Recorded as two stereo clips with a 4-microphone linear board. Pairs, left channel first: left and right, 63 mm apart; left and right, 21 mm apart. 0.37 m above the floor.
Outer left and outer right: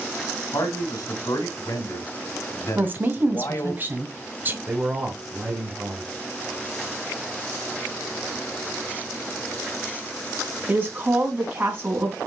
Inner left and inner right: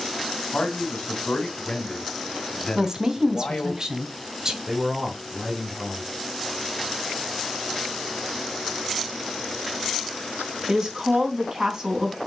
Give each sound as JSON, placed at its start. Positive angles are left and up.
{"t": 0.5, "sound": "a man speaking", "side_deg": 70, "distance_m": 4.0}
{"t": 2.8, "sound": "a woman speaking", "side_deg": -30, "distance_m": 2.0}
{"t": 4.7, "sound": "a man speaking", "side_deg": -30, "distance_m": 2.0}
{"t": 10.7, "sound": "a woman speaking", "side_deg": -30, "distance_m": 3.5}